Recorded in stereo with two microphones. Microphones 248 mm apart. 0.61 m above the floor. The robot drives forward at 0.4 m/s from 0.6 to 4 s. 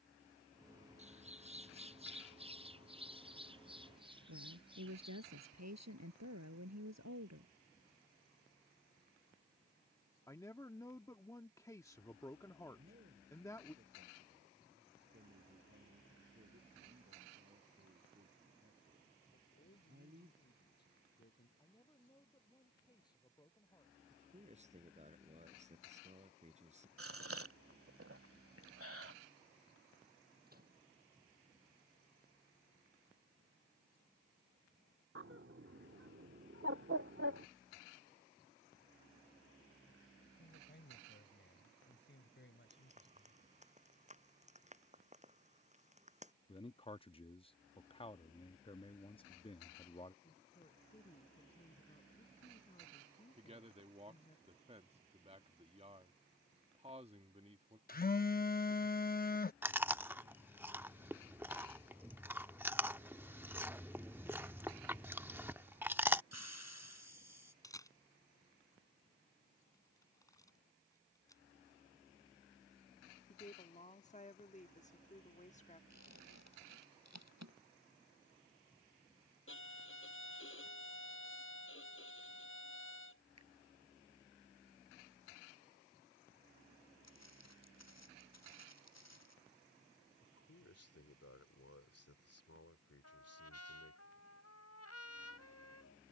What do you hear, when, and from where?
1.0 s a bird: 25° right (ahead or behind); by 5.3 s 20° right (ahead or behind)
4.3 s a woman speaking: 85° right
10.3 s a man speaking: 10° left (ahead or behind)
12.7 s a man speaking: 40° right (ahead or behind)
19.3 s a man speaking: 40° left (ahead or behind)
21.6 s a man speaking: 15° left (ahead or behind)
24.1 s a man speaking: 25° right (ahead or behind)
27.0 s a gasp: 55° right (ahead or behind)
30.5 s a microwave: 35° right (ahead or behind)
35.1 s a bird: 50° right (ahead or behind)
40.4 s a man speaking: 45° left (ahead or behind)
42.7 s frying: 25° right (ahead or behind)
46.5 s a man speaking: 20° left (ahead or behind)
50.2 s a woman speaking: 25° left (ahead or behind)
53.4 s a man speaking: 25° right (ahead or behind)
57.9 s a phone buzzing: 35° left (ahead or behind)
59.6 s chewing: 10° right (ahead or behind)
66.3 s a hiss: 80° right
67.6 s a camera shutter: 10° left (ahead or behind)
73.3 s a woman speaking: 25° left (ahead or behind)
75.9 s a squeak: 85° right
79.5 s a violin: 50° left (ahead or behind)
83.4 s a finger snap: 65° right (ahead or behind)
87.0 s footsteps: 75° left (ahead or behind)
90.2 s a man speaking: 65° left (ahead or behind)
93.0 s a trumpet: 70° left (ahead or behind)